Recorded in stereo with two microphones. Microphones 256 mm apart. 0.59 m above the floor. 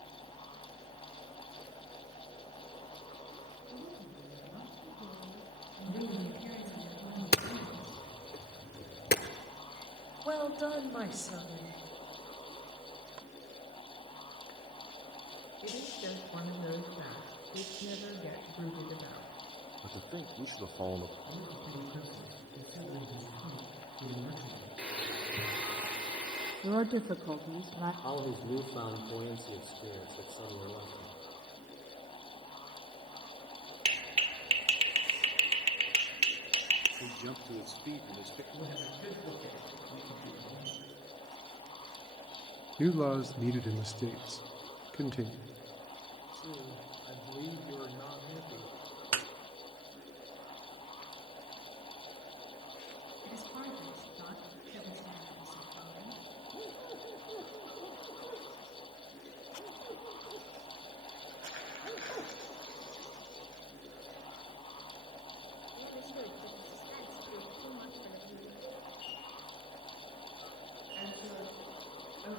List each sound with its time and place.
3.7 s a woman speaking: 5° right (ahead or behind), 7 m
5.8 s a woman speaking: 40° left (ahead or behind), 9.5 m
7.3 s hammering: 40° left (ahead or behind), 1.3 m
10.2 s a woman speaking: centre (ahead or behind), 3 m
15.6 s a woman speaking: 60° left (ahead or behind), 2 m
19.8 s a man speaking: 15° right (ahead or behind), 0.9 m
21.3 s a man speaking: 55° right (ahead or behind), 9.5 m
24.8 s a blender: 5° right (ahead or behind), 5 m
26.6 s a woman speaking: 15° right (ahead or behind), 0.9 m
28.0 s a man speaking: 20° left (ahead or behind), 2 m
33.9 s a clap: 25° right (ahead or behind), 1.8 m
37.0 s a man speaking: 40° right (ahead or behind), 1.3 m
38.5 s a man speaking: 65° left (ahead or behind), 8.5 m
42.8 s a man speaking: centre (ahead or behind), 0.9 m
46.3 s a man speaking: 15° left (ahead or behind), 1.9 m
49.1 s a squeak: 70° right (ahead or behind), 0.6 m
53.2 s a woman speaking: 40° right (ahead or behind), 6 m
56.5 s a squeak: 15° left (ahead or behind), 3 m
61.3 s crumpling: 50° left (ahead or behind), 4.5 m
65.8 s a woman speaking: 60° left (ahead or behind), 2.5 m
68.6 s a cowbell: 65° left (ahead or behind), 4.5 m
71.0 s a woman speaking: 5° right (ahead or behind), 9.5 m